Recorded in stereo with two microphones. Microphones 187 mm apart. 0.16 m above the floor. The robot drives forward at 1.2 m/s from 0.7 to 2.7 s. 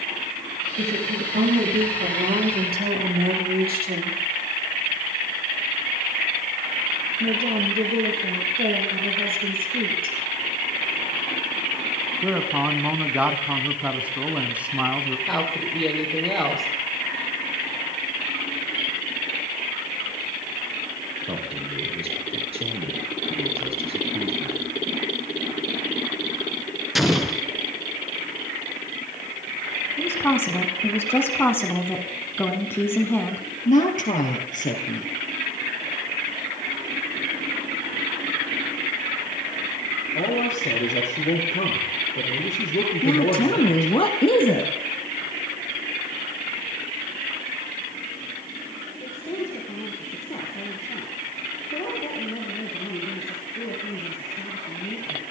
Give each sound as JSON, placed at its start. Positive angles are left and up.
{"t": 0.8, "sound": "a woman speaking", "side_deg": -75, "distance_m": 7.5}
{"t": 7.2, "sound": "a woman speaking", "side_deg": -55, "distance_m": 6.5}
{"t": 12.2, "sound": "a man speaking", "side_deg": -10, "distance_m": 1.3}
{"t": 15.3, "sound": "a woman speaking", "side_deg": 0, "distance_m": 4.5}
{"t": 21.2, "sound": "a man speaking", "side_deg": -35, "distance_m": 3.0}
{"t": 26.9, "sound": "an explosion", "side_deg": 0, "distance_m": 1.4}
{"t": 30.0, "sound": "a woman speaking", "side_deg": 15, "distance_m": 1.8}
{"t": 33.6, "sound": "a woman speaking", "side_deg": 45, "distance_m": 3.5}
{"t": 40.1, "sound": "a man speaking", "side_deg": 60, "distance_m": 4.5}
{"t": 43.0, "sound": "a woman speaking", "side_deg": 30, "distance_m": 1.3}
{"t": 49.0, "sound": "a woman speaking", "side_deg": 35, "distance_m": 3.5}